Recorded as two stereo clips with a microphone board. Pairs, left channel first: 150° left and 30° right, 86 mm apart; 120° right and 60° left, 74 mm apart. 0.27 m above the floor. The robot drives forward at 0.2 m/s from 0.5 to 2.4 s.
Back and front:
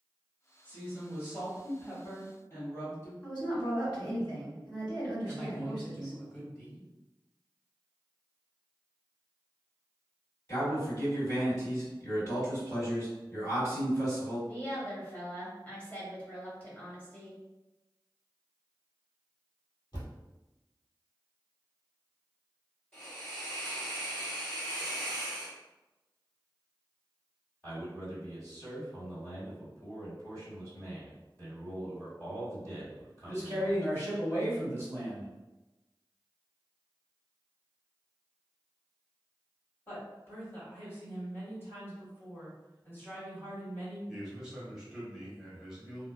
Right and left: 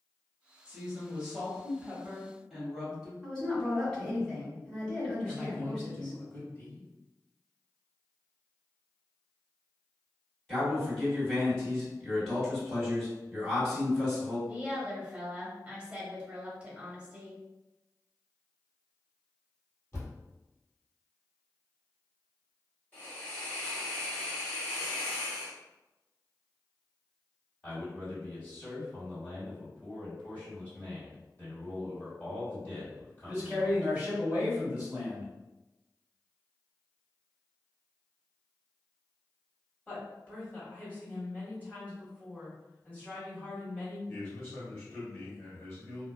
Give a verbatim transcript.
Season with salt and pepper and rub through. I was not brought up to anything, and I did Can I understand go and get horses. you a good tea? God will forgive your vanities, your adulterous pleasures, your obscene festival. Yeah, little fella, I said with reluctant honesty. I would rather be a serf on the land of a poor and portionless man than rule over all the dead who have come Who's to carrying our ship away from this land? But, Bertha, I have seen him many times before, and striving hard in many He has misunderstood me and has ill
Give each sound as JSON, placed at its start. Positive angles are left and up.
{"t": 0.7, "sound": "a woman speaking", "azimuth_deg": 110, "distance_m": 1.0}
{"t": 3.2, "sound": "a woman speaking", "azimuth_deg": 160, "distance_m": 1.9}
{"t": 5.3, "sound": "a man speaking", "azimuth_deg": -150, "distance_m": 1.1}
{"t": 10.5, "sound": "a man speaking", "azimuth_deg": 160, "distance_m": 1.9}
{"t": 14.5, "sound": "a woman speaking", "azimuth_deg": 115, "distance_m": 0.9}
{"t": 19.9, "sound": "a thud", "azimuth_deg": -175, "distance_m": 1.7}
{"t": 22.9, "sound": "a hiss", "azimuth_deg": -145, "distance_m": 1.4}
{"t": 27.6, "sound": "a man speaking", "azimuth_deg": -175, "distance_m": 1.7}
{"t": 33.3, "sound": "a man speaking", "azimuth_deg": 120, "distance_m": 1.7}
{"t": 39.9, "sound": "a woman speaking", "azimuth_deg": -170, "distance_m": 1.5}
{"t": 44.1, "sound": "a man speaking", "azimuth_deg": -105, "distance_m": 1.1}